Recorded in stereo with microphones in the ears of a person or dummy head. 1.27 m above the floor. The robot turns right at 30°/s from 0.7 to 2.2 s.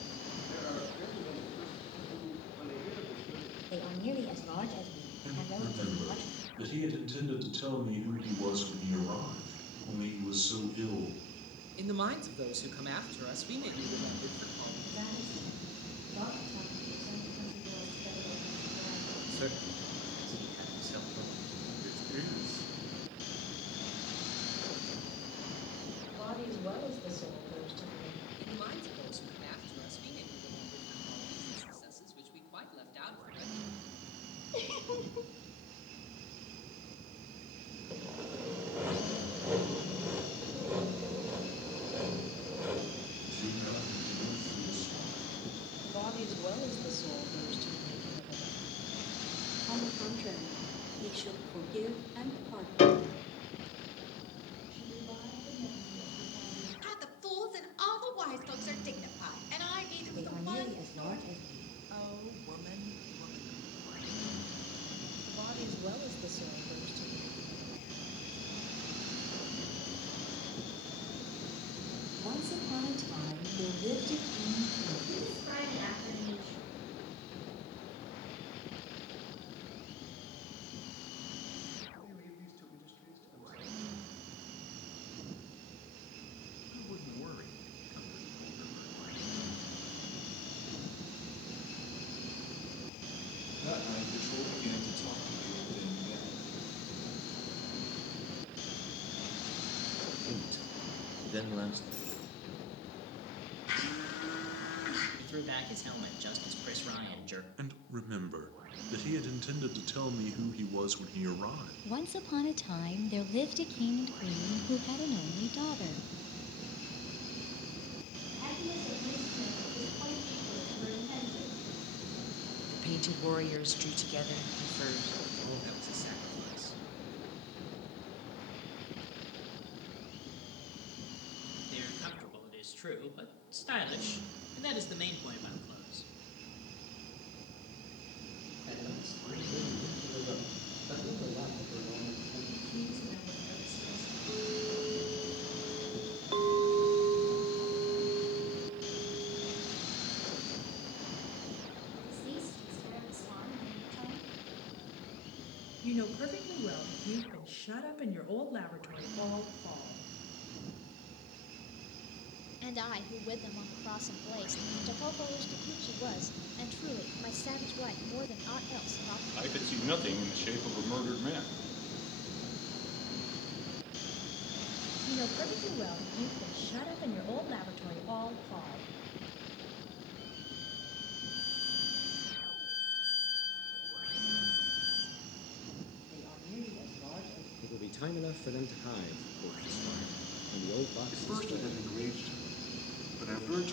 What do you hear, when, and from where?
0.5 s a man speaking: 130° left, 4 m; by 3.6 s 175° left, 4 m
3.7 s a woman speaking: 35° left (ahead or behind), 2.5 m
5.2 s a man speaking: 25° right (ahead or behind), 8.5 m
11.8 s a man speaking: 65° right (ahead or behind), 1.1 m
14.8 s a woman speaking: 45° right (ahead or behind), 4.5 m
19.3 s a man speaking: 70° right (ahead or behind), 1.1 m
21.8 s a man speaking: 80° right, 1.4 m
26.1 s a woman speaking: centre (ahead or behind), 8 m
28.4 s a man speaking: 70° left (ahead or behind), 3 m
34.5 s a giggle: 35° left (ahead or behind), 1.2 m
37.9 s sawing: 15° right (ahead or behind), 1.6 m
43.2 s a man speaking: 75° right (ahead or behind), 5.5 m
45.8 s a woman speaking: 40° left (ahead or behind), 1.9 m
49.7 s a woman speaking: 5° left (ahead or behind), 2.5 m
52.8 s a piano: 30° left (ahead or behind), 0.5 m
54.7 s a woman speaking: 5° right (ahead or behind), 8.5 m
56.8 s a woman speaking: 50° left (ahead or behind), 2 m
60.1 s a woman speaking: 50° right (ahead or behind), 1.4 m
61.9 s a woman speaking: 70° right (ahead or behind), 0.8 m
65.3 s a woman speaking: 45° right (ahead or behind), 0.9 m
72.2 s a woman speaking: 15° right (ahead or behind), 5 m
75.1 s a woman speaking: 65° right (ahead or behind), 5 m
81.9 s a man speaking: 10° left (ahead or behind), 2.5 m
86.7 s a man speaking: 60° left (ahead or behind), 1.2 m
93.6 s a man speaking: 50° left (ahead or behind), 6.5 m
100.3 s a man speaking: 5° right (ahead or behind), 0.8 m
101.9 s keys jangling: 5° left (ahead or behind), 1.7 m
103.7 s a blender: 70° left (ahead or behind), 6.5 m
105.2 s a man speaking: 65° right (ahead or behind), 1.7 m
107.6 s a man speaking: 70° right (ahead or behind), 0.8 m
111.8 s a woman speaking: 35° left (ahead or behind), 0.6 m
118.3 s a woman speaking: 40° right (ahead or behind), 6.5 m
122.7 s a woman speaking: 80° left, 1.0 m
125.4 s a man speaking: 65° right (ahead or behind), 1.6 m
131.7 s a man speaking: 70° left (ahead or behind), 2 m
138.7 s a man speaking: 20° right (ahead or behind), 7 m
142.5 s a woman speaking: 50° left (ahead or behind), 4.5 m
144.3 s a clink: 10° right (ahead or behind), 2 m
146.3 s a clink: 35° right (ahead or behind), 0.6 m
152.0 s a woman speaking: 30° right (ahead or behind), 3.5 m
155.8 s a woman speaking: 65° left (ahead or behind), 2 m
162.6 s a woman speaking: 35° left (ahead or behind), 0.9 m
169.3 s a man speaking: centre (ahead or behind), 1.6 m
175.1 s a woman speaking: 25° left (ahead or behind), 1.9 m
180.2 s a violin: 15° left (ahead or behind), 9 m
186.1 s a woman speaking: 5° left (ahead or behind), 3 m
187.6 s a man speaking: 50° left (ahead or behind), 0.6 m
191.1 s a man speaking: 5° right (ahead or behind), 2 m